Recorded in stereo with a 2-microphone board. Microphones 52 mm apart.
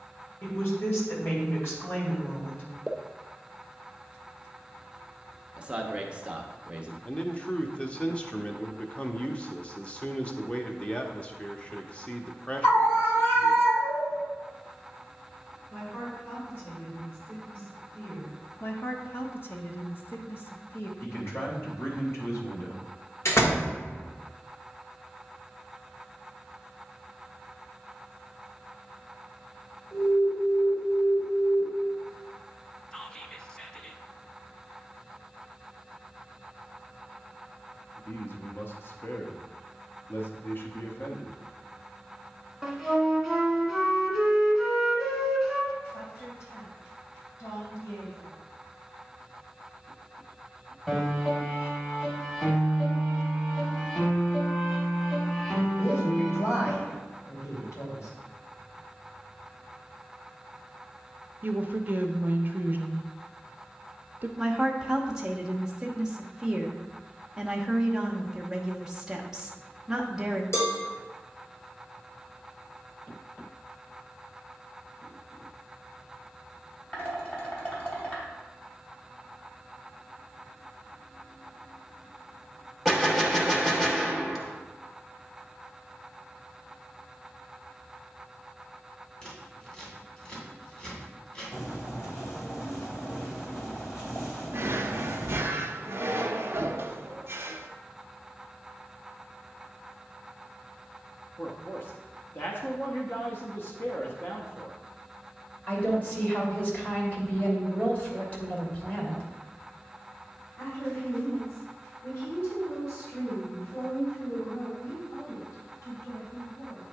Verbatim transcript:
It was this that made him exclaim in a moment. I saw Drake stop, raising. And in truth, this instrument would become useless as soon as the weight of the atmosphere should exceed the pressure necessary. My heart palpitated in the sickness of fear. My heart palpitated in the sickness of fear. He contrived to bring him to his window. These we must spare, lest they should be offended. Chapter ten. Don Diego. If we reply, repeated Torres, you will forgive my intrusion. My heart palpitated in the sickness of fear, and I hurried on with irregular steps, not daring. Of course, that's what one who dies in despair is bound for. I don't see how his kind can be any real threat to another planet. After a few minutes, we came to a little stream flowing through a grove we followed to Dorothy Ward.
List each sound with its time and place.
0.4 s a woman speaking: 50° left (ahead or behind), 2.5 m
2.9 s a pop: 10° right (ahead or behind), 0.5 m
5.6 s a man speaking: 25° right (ahead or behind), 0.8 m
7.0 s a man speaking: 25° left (ahead or behind), 0.8 m
12.6 s a scream: 65° left (ahead or behind), 2.5 m
15.7 s a woman speaking: 45° left (ahead or behind), 3 m
18.6 s a woman speaking: 45° left (ahead or behind), 0.9 m
21.0 s a man speaking: 60° left (ahead or behind), 2.5 m
23.2 s a door slam: 65° left (ahead or behind), 1.2 m
29.9 s an alarm: 65° left (ahead or behind), 3.5 m
32.9 s whispering: 15° left (ahead or behind), 0.5 m
38.0 s a man speaking: 45° left (ahead or behind), 0.9 m
42.6 s a flute: 5° right (ahead or behind), 1.2 m
45.9 s a woman speaking: 70° left (ahead or behind), 3.5 m
50.9 s a piano: 10° left (ahead or behind), 1.6 m
55.7 s a man speaking: 70° left (ahead or behind), 3 m
61.4 s a woman speaking: 40° right (ahead or behind), 0.7 m
64.4 s a woman speaking: 15° right (ahead or behind), 1.0 m
70.5 s a cowbell: 65° left (ahead or behind), 3 m
76.9 s dishes clattering: 35° left (ahead or behind), 3 m
82.8 s a gunshot: centre (ahead or behind), 1.0 m
89.2 s scissors: 20° left (ahead or behind), 2.5 m
91.5 s boiling: 55° left (ahead or behind), 3 m
94.5 s a drawer: 55° right (ahead or behind), 0.6 m
101.4 s a man speaking: 45° left (ahead or behind), 0.9 m
105.7 s a woman speaking: 35° left (ahead or behind), 2.5 m
110.6 s a woman speaking: 50° left (ahead or behind), 3 m
114.8 s a woman speaking: 75° left (ahead or behind), 3 m